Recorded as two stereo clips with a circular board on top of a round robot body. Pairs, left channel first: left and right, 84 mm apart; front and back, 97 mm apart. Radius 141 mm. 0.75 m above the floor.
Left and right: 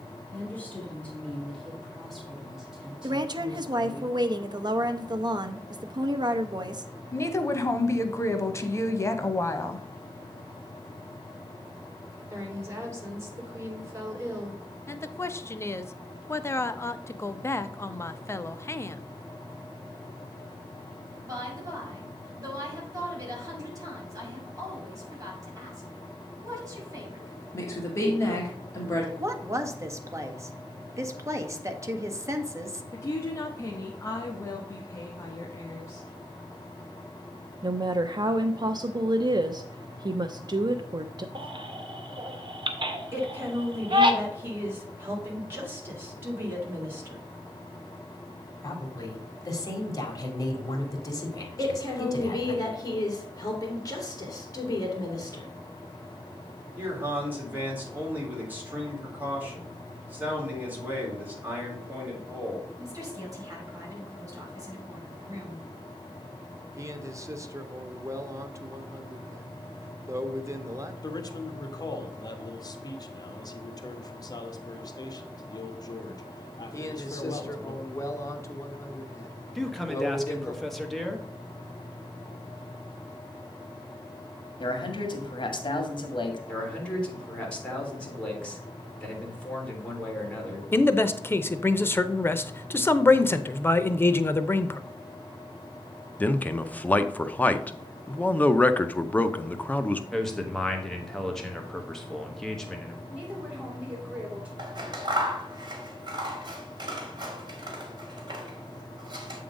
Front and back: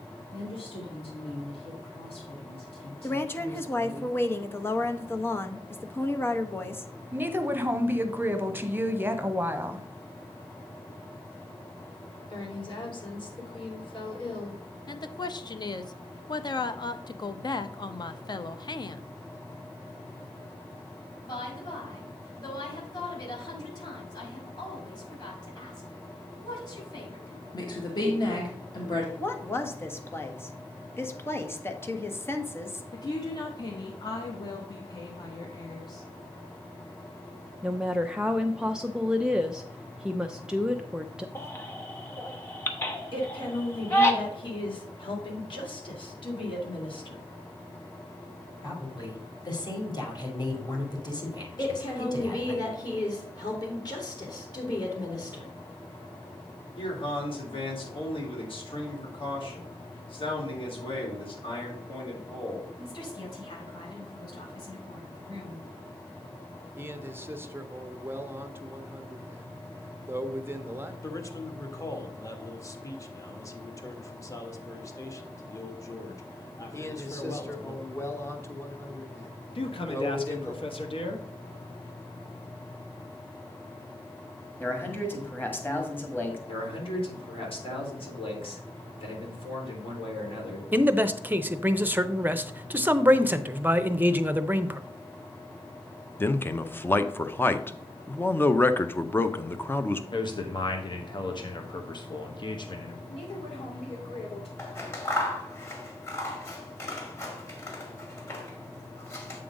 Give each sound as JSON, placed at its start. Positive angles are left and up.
{"t": 0.3, "sound": "a woman speaking", "azimuth_deg": 20, "distance_m": 2.5}
{"t": 3.0, "sound": "a woman speaking", "azimuth_deg": -65, "distance_m": 0.9}
{"t": 7.1, "sound": "a woman speaking", "azimuth_deg": 120, "distance_m": 1.0}
{"t": 12.3, "sound": "a woman speaking", "azimuth_deg": -35, "distance_m": 3.0}
{"t": 14.9, "sound": "a woman speaking", "azimuth_deg": 35, "distance_m": 0.7}
{"t": 21.2, "sound": "a woman speaking", "azimuth_deg": -40, "distance_m": 4.0}
{"t": 27.5, "sound": "a woman speaking", "azimuth_deg": 35, "distance_m": 2.0}
{"t": 29.2, "sound": "a woman speaking", "azimuth_deg": -55, "distance_m": 1.3}
{"t": 32.9, "sound": "a woman speaking", "azimuth_deg": 35, "distance_m": 1.1}
{"t": 37.6, "sound": "a woman speaking", "azimuth_deg": -100, "distance_m": 0.6}
{"t": 41.4, "sound": "a baby crying", "azimuth_deg": -65, "distance_m": 1.0}
{"t": 43.1, "sound": "a woman speaking", "azimuth_deg": -30, "distance_m": 3.0}
{"t": 48.6, "sound": "a woman speaking", "azimuth_deg": 45, "distance_m": 2.5}
{"t": 51.6, "sound": "a woman speaking", "azimuth_deg": 40, "distance_m": 2.5}
{"t": 56.8, "sound": "a man speaking", "azimuth_deg": -25, "distance_m": 3.5}
{"t": 62.8, "sound": "a woman speaking", "azimuth_deg": -40, "distance_m": 4.5}
{"t": 66.8, "sound": "a man speaking", "azimuth_deg": -125, "distance_m": 1.0}
{"t": 71.0, "sound": "a man speaking", "azimuth_deg": 55, "distance_m": 1.4}
{"t": 76.7, "sound": "a man speaking", "azimuth_deg": 50, "distance_m": 1.2}
{"t": 79.5, "sound": "a man speaking", "azimuth_deg": 0, "distance_m": 1.4}
{"t": 84.6, "sound": "a man speaking", "azimuth_deg": 70, "distance_m": 1.9}
{"t": 86.5, "sound": "a man speaking", "azimuth_deg": 15, "distance_m": 3.0}
{"t": 90.7, "sound": "a man speaking", "azimuth_deg": 125, "distance_m": 0.7}
{"t": 96.2, "sound": "a man speaking", "azimuth_deg": 40, "distance_m": 0.8}
{"t": 100.1, "sound": "a man speaking", "azimuth_deg": 5, "distance_m": 1.1}
{"t": 103.1, "sound": "a woman speaking", "azimuth_deg": -15, "distance_m": 2.5}
{"t": 104.6, "sound": "scissors", "azimuth_deg": -60, "distance_m": 1.9}